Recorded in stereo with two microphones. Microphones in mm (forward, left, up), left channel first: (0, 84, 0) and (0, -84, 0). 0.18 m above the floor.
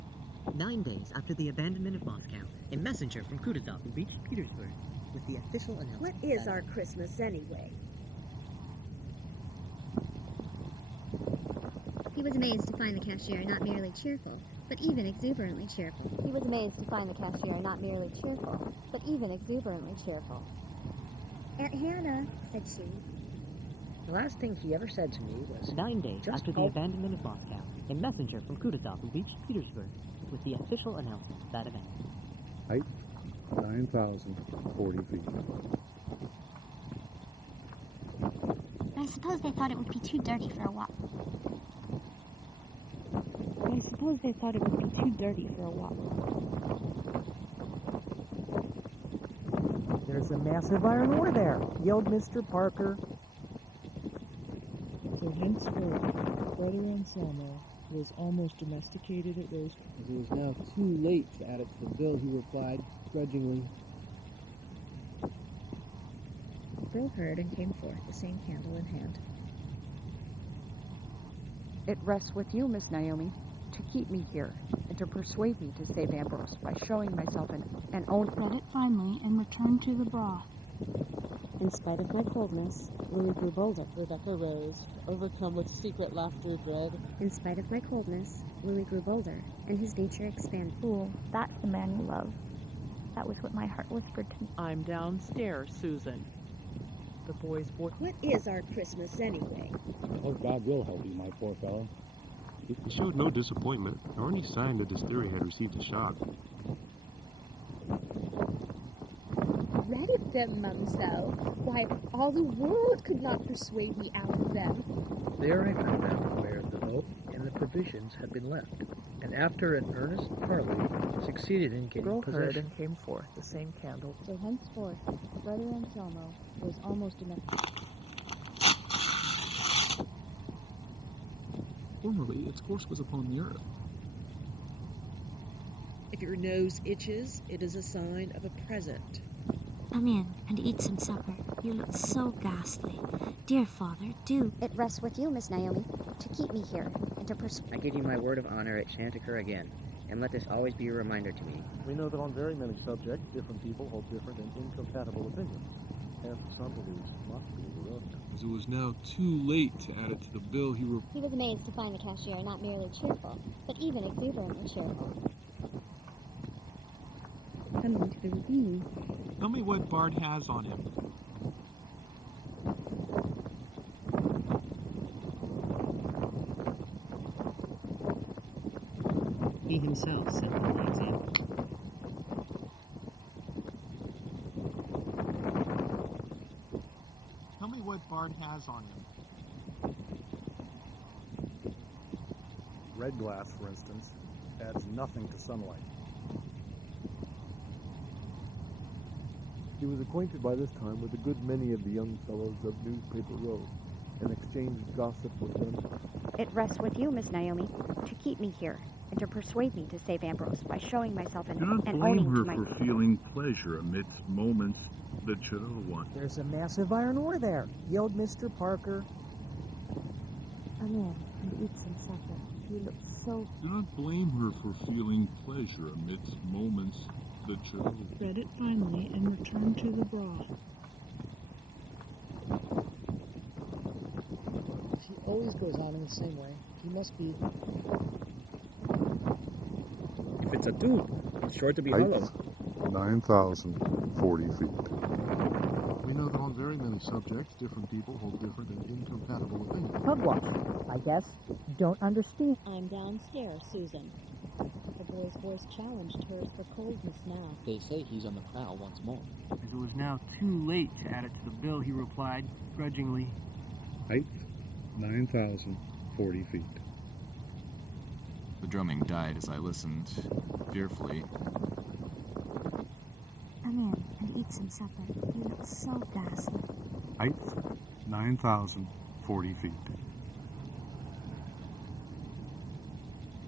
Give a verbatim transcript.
Nine days after the abandonment of Moscow, a messenger from Kutuzov reached Petersburg with the official announcement. What is our Christmas anyway? He was amazed to find the cashier not merely cheerful, but even exuberantly cheerful. He was amazed to find the cashier not merely cheerful, but even exuberantly cheerful. Aunt Hannah, said she. The last thing he ever said to me was... Nine days after the abandonment of Moscow, a messenger from Kutuzov reached Petersburg with the official announcement of that event. Height, nine thousand forty feet. I suppose they thought it would be too dirty for a walk. I suppose they thought it would be too dirty for a walk. There's a massive iron ore there, yelled Mister Parker. So henceforth, Brother Anselmo was almost domesticated at Rose. It was now too late to add it to the bill, he replied, grudgingly. Bill heard and came forth, the same candle in hand. It rests with you, Miss Naomi, to keep me here, and to persuade me to save Ambrose by showing myself an, an own... Read it finally and returned to the broth. In spite of their coldness, Louis grew bolder. Rebecca rose, overcome with secret laughter dread. In spite of my coldness, Louis grew bolder, and his nature expanded. Fool, that's the man you love. That was what my heart whispered to me. I'm downstairs, Susan. The boy's voice. What is our Christmas anyway? I hope God will help you, my poor fellow. He showed no disappointment, nor any sign that his theory had received a shock. Read of them, Mademoiselle. Why, all the world could not persuade me out of them. There I found out where the boat and the provisions had been left, and after an earnest parley, succeeded in getting Girl possession. Heard and came forth, the same candle. So henceforth, Brother Anselmo was almost domesticated. Formerly, its course was upon the earth. If your nose itches, it is a sign of a present. Come in and eat some supper. You look so ghastly. Dear father, do. It rests with you, Miss Naomi, to keep me here and to persuade. I give you my word of honor it shan't occur again, and let this always be a reminder to me. We know that on very many subjects, different people hold different and incompatible opinions. Half of some beliefs must be irrelevant. As it was now too late to add it to the bill, he were... He was amazed to find the cashier not merely cheerful, but even exuberantly cheerful. Coming to the review. Tell me what Bart has on him. He himself set them the example. Tell me what Bart has on him. Red glass, for instance, adds nothing to sunlight. He was acquainted by this time with a good many of the young fellows of Newspaper Row, and exchanged gossip with them. It rests with you, Miss Naomi, to keep me here, and to persuade me to save Ambrose by showing myself an, and owning to my... Do not blame her for feeling pleasure amidst moments that should otherwise... There's a massive iron ore there, yelled Mister Parker. Come in and eat some supper. You look so... Do not blame her for feeling pleasure amidst moments that should otherwise... Read it finally and returned to the broth. If he always goes on in the same way, he must be... If it's a tube, it's sure to be Height, hollow. nine thousand forty feet. We know that on very many subjects, different people hold different and incompatible opinions. Pugwash, I guess. Don't understand. I'm downstairs, Susan. The boy's voice challenged her for coldness now. They say he's on the prowl once more. As it was now too late to add it to the bill, he replied, grudgingly. Height, nine thousand forty feet. The drumming died as I listened, fearfully. Come in and eat some supper. You look so ghastly. Height, nine thousand forty feet.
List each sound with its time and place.
0.5 s a man speaking: 25° left (ahead or behind); by 6.8 s 25° right (ahead or behind)
6.0 s a woman speaking: 75° right (ahead or behind)
12.2 s a woman speaking: 60° left (ahead or behind)
16.2 s a woman speaking: 30° right (ahead or behind)
21.6 s a woman speaking: 60° right (ahead or behind)
24.1 s a man speaking: 75° right (ahead or behind)
25.7 s a man speaking: 10° left (ahead or behind)
32.7 s a man speaking: 65° right (ahead or behind)
39.0 s a woman speaking: 5° left (ahead or behind)
43.7 s a woman speaking: 10° left (ahead or behind)
50.1 s a man speaking: 15° left (ahead or behind)
55.2 s a woman speaking: 40° left (ahead or behind)
60.0 s a man speaking: 60° right (ahead or behind)
66.9 s a woman speaking: 70° left (ahead or behind)
71.9 s a woman speaking: 5° right (ahead or behind)
78.4 s a woman speaking: 30° right (ahead or behind)
81.6 s a woman speaking: 40° left (ahead or behind)
84.0 s a woman speaking: 35° right (ahead or behind)
87.2 s a woman speaking: 65° right (ahead or behind)
90.8 s a woman speaking: 10° right (ahead or behind)
94.6 s a woman speaking: 5° right (ahead or behind)
98.0 s a woman speaking: 70° right (ahead or behind)
100.1 s a man speaking: 50° right (ahead or behind)
102.8 s a man speaking: 30° right (ahead or behind)
109.8 s a woman speaking: 20° right (ahead or behind)
115.4 s a man speaking: 80° right
122.0 s a woman speaking: 15° right (ahead or behind)
124.2 s a woman speaking: 5° right (ahead or behind)
127.5 s tearing paper: 35° left (ahead or behind)
132.0 s a man speaking: 30° right (ahead or behind)
136.1 s a woman speaking: 60° right (ahead or behind)
139.9 s a woman speaking: centre (ahead or behind)
144.6 s a woman speaking: centre (ahead or behind)
147.7 s a man speaking: 85° right
151.8 s a man speaking: 10° left (ahead or behind)
158.3 s a man speaking: 40° right (ahead or behind)
161.1 s a woman speaking: 25° right (ahead or behind)
167.8 s a woman speaking: 65° right (ahead or behind)
169.4 s a man speaking: 35° right (ahead or behind)
179.7 s a man speaking: 50° left (ahead or behind)
181.3 s a finger snap: 30° left (ahead or behind)
187.6 s a man speaking: 30° left (ahead or behind)
192.9 s a man speaking: 15° left (ahead or behind)
199.8 s a man speaking: 20° right (ahead or behind)
206.4 s a woman speaking: 5° right (ahead or behind)
211.6 s a man speaking: 10° left (ahead or behind)
216.1 s a man speaking: 20° right (ahead or behind)
220.8 s a woman speaking: 15° left (ahead or behind)
223.6 s a man speaking: 35° left (ahead or behind)
228.2 s a woman speaking: 50° right (ahead or behind)
234.9 s a man speaking: 55° right (ahead or behind)
240.4 s a man speaking: 60° right (ahead or behind)
241.9 s a man speaking: 25° right (ahead or behind)
246.0 s a man speaking: 25° left (ahead or behind)
250.1 s a man speaking: 25° right (ahead or behind)
252.7 s a woman speaking: 45° right (ahead or behind)
257.7 s a man speaking: 30° right (ahead or behind)
259.6 s a man speaking: 10° right (ahead or behind)
264.1 s a man speaking: 65° left (ahead or behind)
268.6 s a man speaking: centre (ahead or behind)
273.6 s a woman speaking: 20° right (ahead or behind)
277.2 s a man speaking: 15° right (ahead or behind)